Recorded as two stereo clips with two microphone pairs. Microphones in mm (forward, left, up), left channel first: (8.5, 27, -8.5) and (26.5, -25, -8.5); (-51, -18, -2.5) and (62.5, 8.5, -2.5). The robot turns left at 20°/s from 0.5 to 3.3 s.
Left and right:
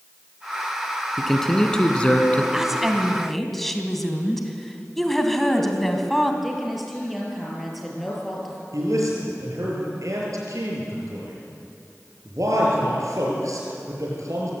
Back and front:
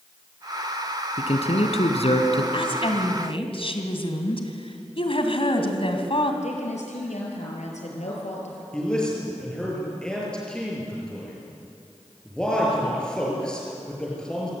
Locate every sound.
1.2 s a man speaking: 165° right, 2 m; by 2.4 s 170° left, 2 m
2.5 s a woman speaking: 150° right, 2.5 m; by 6.3 s 165° right, 2.5 m
6.4 s a woman speaking: 160° right, 5.5 m
8.7 s a man speaking: 85° right, 6 m